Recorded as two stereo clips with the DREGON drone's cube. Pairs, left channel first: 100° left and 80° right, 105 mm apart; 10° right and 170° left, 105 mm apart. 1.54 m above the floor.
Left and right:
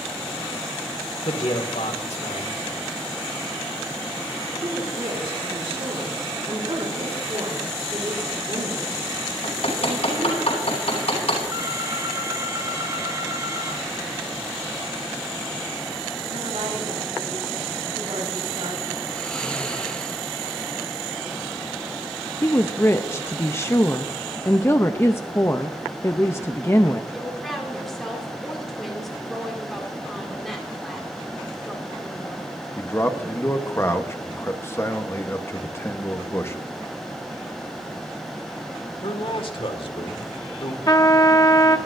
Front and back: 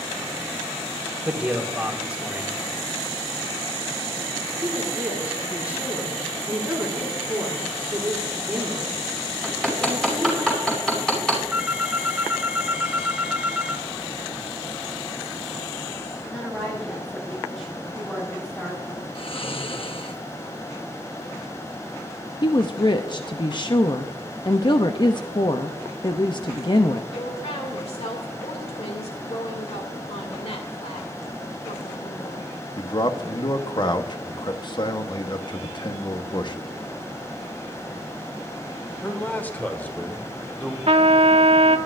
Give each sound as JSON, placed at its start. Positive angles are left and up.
{"t": 1.2, "sound": "a man speaking", "azimuth_deg": 90, "distance_m": 1.8}
{"t": 4.6, "sound": "a woman speaking", "azimuth_deg": -115, "distance_m": 6.5}
{"t": 9.4, "sound": "hammering", "azimuth_deg": 75, "distance_m": 5.5}
{"t": 11.5, "sound": "a phone ringing", "azimuth_deg": -115, "distance_m": 1.0}
{"t": 16.3, "sound": "a woman speaking", "azimuth_deg": -90, "distance_m": 5.0}
{"t": 19.1, "sound": "snoring", "azimuth_deg": 20, "distance_m": 1.0}
{"t": 22.4, "sound": "a woman speaking", "azimuth_deg": 30, "distance_m": 0.6}
{"t": 27.1, "sound": "a woman speaking", "azimuth_deg": 15, "distance_m": 2.5}
{"t": 32.8, "sound": "a man speaking", "azimuth_deg": 30, "distance_m": 1.0}
{"t": 39.0, "sound": "a man speaking", "azimuth_deg": 65, "distance_m": 1.7}
{"t": 40.9, "sound": "a trumpet", "azimuth_deg": 155, "distance_m": 1.1}